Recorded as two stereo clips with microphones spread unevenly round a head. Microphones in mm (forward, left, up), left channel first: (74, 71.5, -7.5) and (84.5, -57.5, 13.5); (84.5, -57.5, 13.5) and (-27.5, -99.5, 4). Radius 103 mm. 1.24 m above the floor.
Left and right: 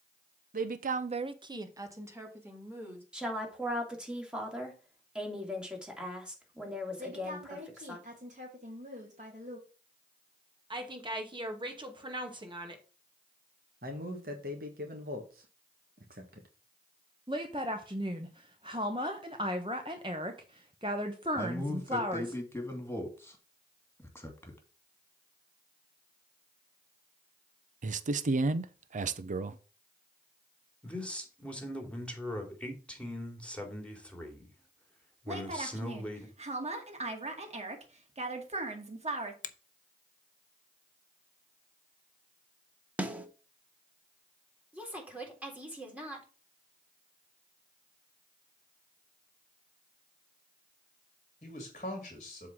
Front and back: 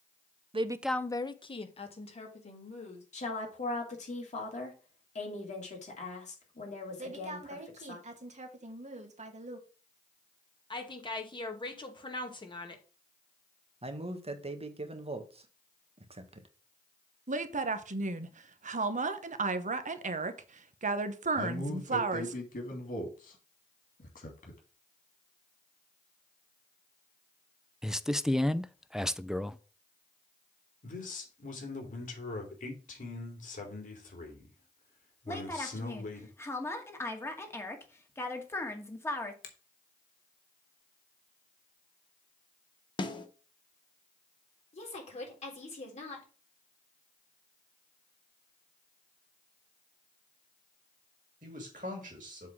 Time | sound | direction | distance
0.5 | a woman speaking | 125° right | 0.7 m
3.1 | a woman speaking | straight ahead | 3 m
7.0 | a woman speaking | 145° right | 2 m
10.7 | a woman speaking | 30° right | 2 m
13.8 | a man speaking | 125° right | 1.5 m
17.3 | a woman speaking | 155° right | 0.9 m
21.4 | a man speaking | 25° left | 3 m
27.8 | a man speaking | 80° right | 0.6 m
30.8 | a man speaking | 15° left | 2.5 m
35.3 | a woman speaking | 50° right | 2 m
39.4 | a finger snap | 65° left | 0.7 m
43.0 | a snare drum | 15° right | 1.0 m
44.7 | a woman speaking | 5° right | 4 m
51.4 | a man speaking | 150° left | 2 m